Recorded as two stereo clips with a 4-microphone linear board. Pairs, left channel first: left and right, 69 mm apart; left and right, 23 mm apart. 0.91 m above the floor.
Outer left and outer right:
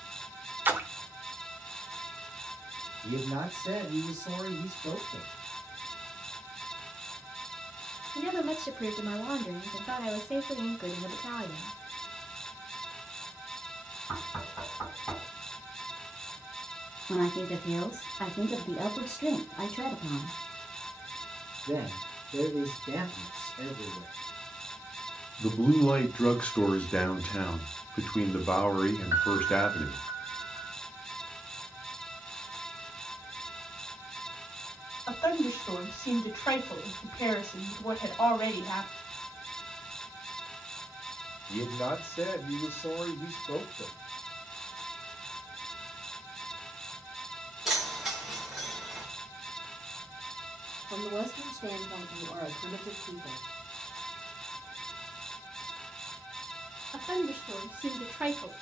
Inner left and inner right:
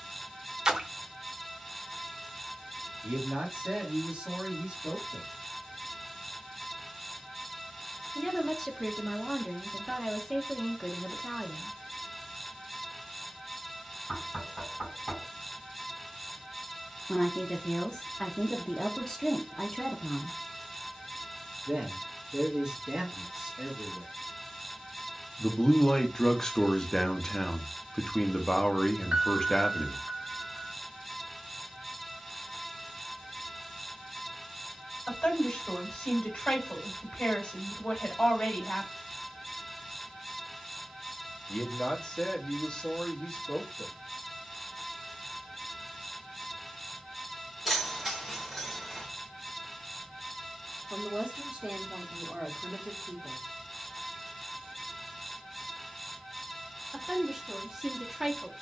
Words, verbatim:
He has not said he was sorry he spoke so. I never much approved of my wanderings and thought I was safely anchored in the battalion. When I think of hills, I think of the upward strength I tread upon. Then there is dampness everywhere. The Blue Light drugstore is downtown, between the Bowery and First Avenue. A thunderstorm seemed a trifle in comparison with what had already happened. He had not said he was sorry he spoke so. From the Western standpoint, we are a primitive people. A thunderstorm seemed a trifle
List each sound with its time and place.
0.7 s a splash: 30° right (ahead or behind), 0.6 m
3.0 s a man speaking: 65° right (ahead or behind), 1.5 m
8.2 s a woman speaking: 5° right (ahead or behind), 0.7 m
14.1 s knocking: centre (ahead or behind), 2.5 m
17.1 s a woman speaking: 15° left (ahead or behind), 0.6 m
21.7 s a man speaking: 40° right (ahead or behind), 0.9 m
25.4 s a man speaking: 20° left (ahead or behind), 0.7 m
29.1 s a piano: 45° right (ahead or behind), 0.8 m
35.1 s a woman speaking: 45° left (ahead or behind), 2 m
41.5 s a man speaking: 35° left (ahead or behind), 1.2 m
47.6 s keys jangling: centre (ahead or behind), 1.9 m
50.9 s a woman speaking: 50° right (ahead or behind), 1.2 m
56.9 s a woman speaking: 20° right (ahead or behind), 1.0 m